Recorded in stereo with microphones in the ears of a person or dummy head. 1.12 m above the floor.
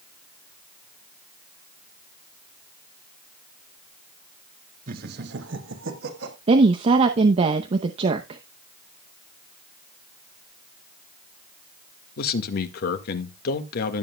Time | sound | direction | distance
4.9 | laughter | 45° right (ahead or behind) | 1.3 m
6.5 | a woman speaking | 40° right (ahead or behind) | 0.7 m
12.2 | a man speaking | 60° left (ahead or behind) | 1.6 m